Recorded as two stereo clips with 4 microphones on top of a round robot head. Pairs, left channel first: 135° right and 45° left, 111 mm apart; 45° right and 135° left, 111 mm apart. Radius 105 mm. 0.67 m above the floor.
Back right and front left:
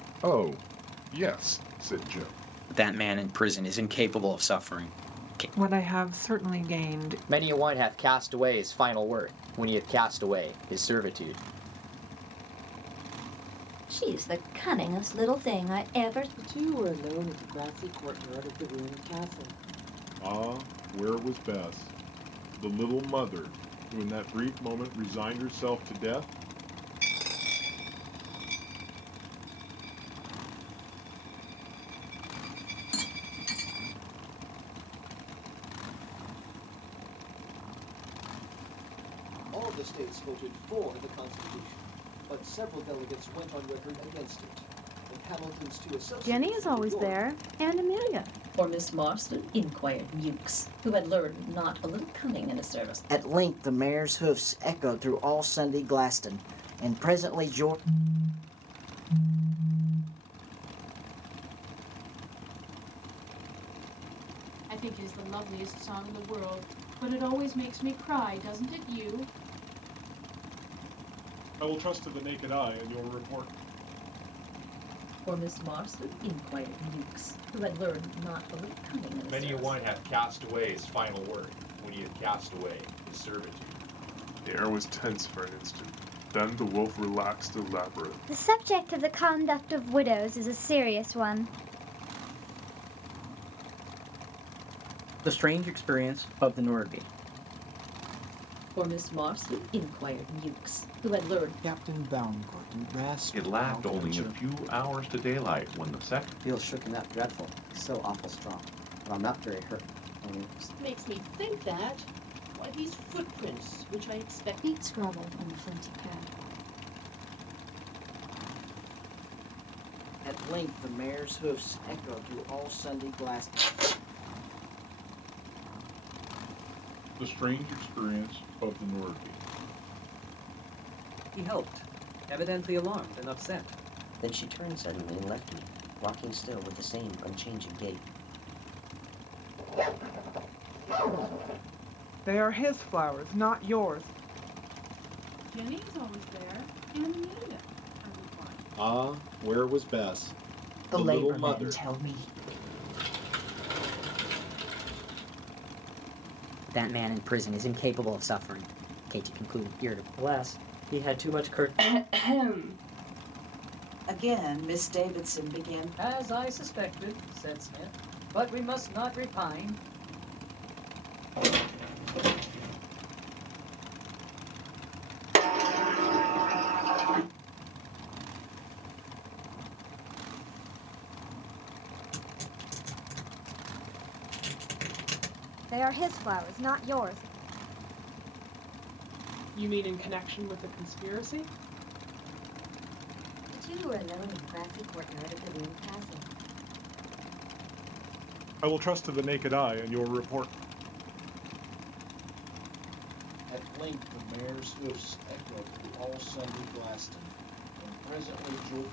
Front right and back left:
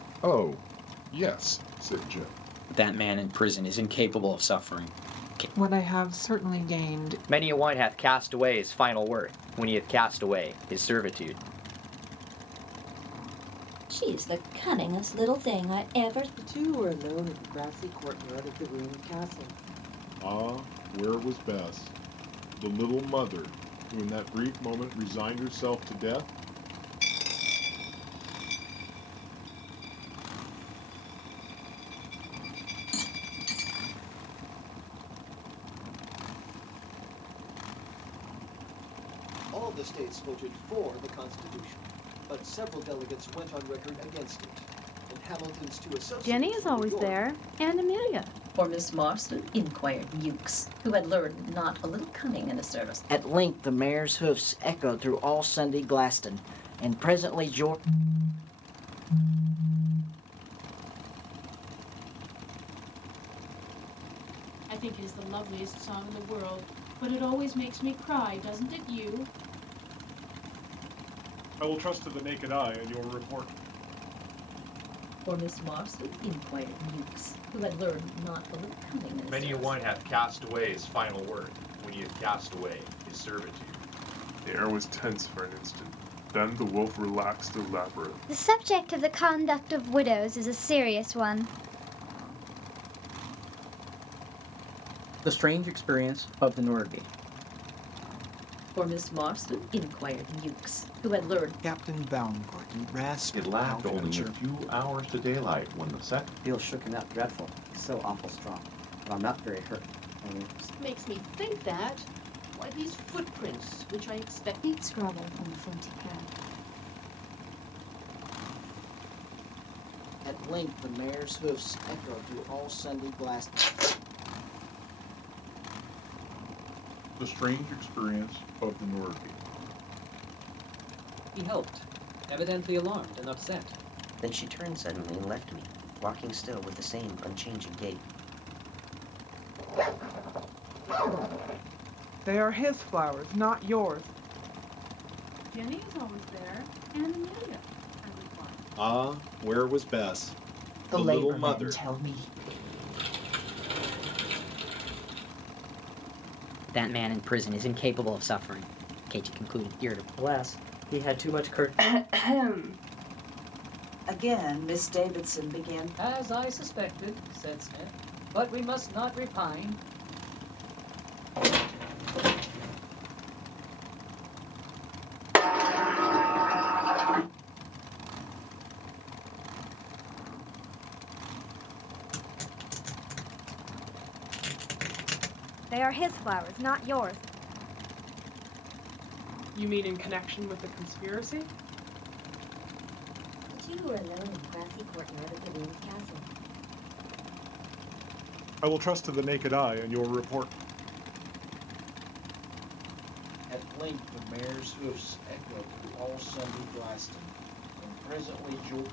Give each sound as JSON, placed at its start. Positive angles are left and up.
{"t": 0.2, "sound": "a man speaking", "azimuth_deg": 15, "distance_m": 0.6}
{"t": 2.7, "sound": "a man speaking", "azimuth_deg": -45, "distance_m": 0.7}
{"t": 5.6, "sound": "a woman speaking", "azimuth_deg": -20, "distance_m": 0.7}
{"t": 7.3, "sound": "a man speaking", "azimuth_deg": 25, "distance_m": 0.6}
{"t": 13.9, "sound": "a woman speaking", "azimuth_deg": 120, "distance_m": 1.1}
{"t": 16.4, "sound": "a woman speaking", "azimuth_deg": 5, "distance_m": 1.7}
{"t": 20.2, "sound": "a man speaking", "azimuth_deg": -25, "distance_m": 0.6}
{"t": 27.0, "sound": "a dropped coin", "azimuth_deg": -25, "distance_m": 0.9}
{"t": 32.9, "sound": "a rattle", "azimuth_deg": -25, "distance_m": 1.8}
{"t": 39.5, "sound": "a man speaking", "azimuth_deg": 45, "distance_m": 1.9}
{"t": 46.2, "sound": "a woman speaking", "azimuth_deg": 15, "distance_m": 0.5}
{"t": 48.6, "sound": "a woman speaking", "azimuth_deg": 50, "distance_m": 2.0}
{"t": 53.1, "sound": "a man speaking", "azimuth_deg": 15, "distance_m": 0.7}
{"t": 57.9, "sound": "a phone buzzing", "azimuth_deg": -25, "distance_m": 1.4}
{"t": 64.7, "sound": "a woman speaking", "azimuth_deg": -15, "distance_m": 2.0}
{"t": 71.6, "sound": "a man speaking", "azimuth_deg": 65, "distance_m": 1.3}
{"t": 75.3, "sound": "a woman speaking", "azimuth_deg": -25, "distance_m": 1.6}
{"t": 79.3, "sound": "a man speaking", "azimuth_deg": 45, "distance_m": 2.5}
{"t": 84.5, "sound": "a man speaking", "azimuth_deg": -175, "distance_m": 1.1}
{"t": 88.3, "sound": "a woman speaking", "azimuth_deg": 70, "distance_m": 0.6}
{"t": 95.2, "sound": "a man speaking", "azimuth_deg": 100, "distance_m": 0.8}
{"t": 98.8, "sound": "a woman speaking", "azimuth_deg": 35, "distance_m": 1.4}
{"t": 101.6, "sound": "a man speaking", "azimuth_deg": 45, "distance_m": 0.7}
{"t": 103.3, "sound": "a man speaking", "azimuth_deg": 155, "distance_m": 1.2}
{"t": 106.4, "sound": "a man speaking", "azimuth_deg": -165, "distance_m": 1.2}
{"t": 110.8, "sound": "a woman speaking", "azimuth_deg": 35, "distance_m": 1.4}
{"t": 114.6, "sound": "a woman speaking", "azimuth_deg": 10, "distance_m": 1.1}
{"t": 120.2, "sound": "a man speaking", "azimuth_deg": -70, "distance_m": 0.9}
{"t": 123.6, "sound": "tape being pulled", "azimuth_deg": 15, "distance_m": 1.7}
{"t": 127.2, "sound": "a man speaking", "azimuth_deg": 10, "distance_m": 1.1}
{"t": 131.3, "sound": "a man speaking", "azimuth_deg": 110, "distance_m": 1.1}
{"t": 134.2, "sound": "a man speaking", "azimuth_deg": -140, "distance_m": 1.0}
{"t": 139.6, "sound": "a zipper", "azimuth_deg": 40, "distance_m": 1.4}
{"t": 142.3, "sound": "a woman speaking", "azimuth_deg": 175, "distance_m": 0.6}
{"t": 145.5, "sound": "a woman speaking", "azimuth_deg": 25, "distance_m": 2.0}
{"t": 148.8, "sound": "a man speaking", "azimuth_deg": 45, "distance_m": 1.2}
{"t": 150.9, "sound": "a woman speaking", "azimuth_deg": 95, "distance_m": 1.7}
{"t": 152.4, "sound": "typing on a keyboard", "azimuth_deg": 105, "distance_m": 1.2}
{"t": 156.7, "sound": "a man speaking", "azimuth_deg": 25, "distance_m": 0.5}
{"t": 160.2, "sound": "a man speaking", "azimuth_deg": 5, "distance_m": 1.0}
{"t": 161.8, "sound": "throat clearing", "azimuth_deg": 70, "distance_m": 0.8}
{"t": 164.1, "sound": "a woman speaking", "azimuth_deg": 35, "distance_m": 2.0}
{"t": 166.0, "sound": "a man speaking", "azimuth_deg": 95, "distance_m": 1.6}
{"t": 171.4, "sound": "a rattle", "azimuth_deg": 60, "distance_m": 1.2}
{"t": 175.3, "sound": "a sliding door", "azimuth_deg": 60, "distance_m": 0.6}
{"t": 182.1, "sound": "tearing paper", "azimuth_deg": 45, "distance_m": 2.0}
{"t": 185.7, "sound": "a woman speaking", "azimuth_deg": 20, "distance_m": 0.5}
{"t": 189.6, "sound": "a woman speaking", "azimuth_deg": 60, "distance_m": 1.9}
{"t": 193.5, "sound": "a woman speaking", "azimuth_deg": 125, "distance_m": 1.6}
{"t": 198.6, "sound": "a man speaking", "azimuth_deg": 95, "distance_m": 0.5}
{"t": 203.5, "sound": "a man speaking", "azimuth_deg": 65, "distance_m": 1.7}